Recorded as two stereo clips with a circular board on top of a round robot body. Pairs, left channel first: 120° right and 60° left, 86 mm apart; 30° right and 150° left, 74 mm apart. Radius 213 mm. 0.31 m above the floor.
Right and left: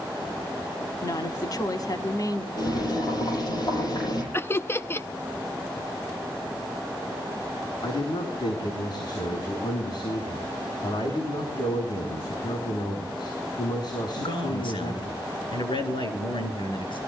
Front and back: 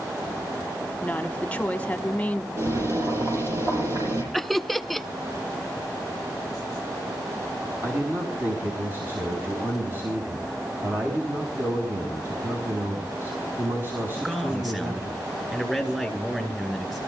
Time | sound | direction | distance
1.0 | a woman speaking | 100° right | 2 m
2.6 | boiling | 160° right | 8.5 m
4.3 | laughter | 115° right | 1.1 m
7.8 | a man speaking | 150° right | 5 m
14.2 | a man speaking | 125° right | 6.5 m